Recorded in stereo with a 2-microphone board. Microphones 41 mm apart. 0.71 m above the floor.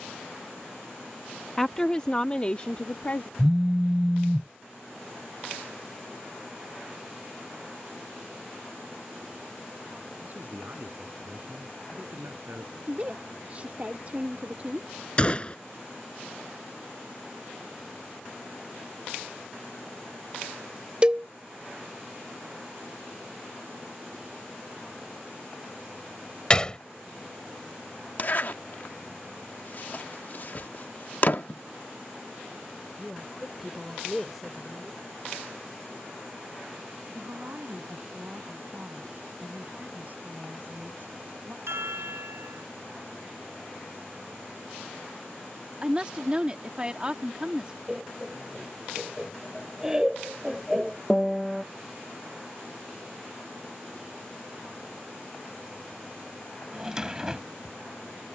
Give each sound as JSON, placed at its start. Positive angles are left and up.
{"t": 1.6, "sound": "a woman speaking", "side_deg": 5}
{"t": 3.4, "sound": "a phone buzzing", "side_deg": 0}
{"t": 10.2, "sound": "a man speaking", "side_deg": -55}
{"t": 12.9, "sound": "a woman speaking", "side_deg": -35}
{"t": 15.2, "sound": "a gunshot", "side_deg": 30}
{"t": 21.0, "sound": "a cowbell", "side_deg": -25}
{"t": 26.5, "sound": "a gunshot", "side_deg": 20}
{"t": 28.2, "sound": "a zipper", "side_deg": 45}
{"t": 33.0, "sound": "a woman speaking", "side_deg": 5}
{"t": 37.1, "sound": "a woman speaking", "side_deg": -45}
{"t": 41.7, "sound": "a chime", "side_deg": -85}
{"t": 45.8, "sound": "a woman speaking", "side_deg": -25}
{"t": 47.9, "sound": "laughter", "side_deg": -15}
{"t": 51.1, "sound": "a piano", "side_deg": -5}
{"t": 56.7, "sound": "a drawer", "side_deg": -15}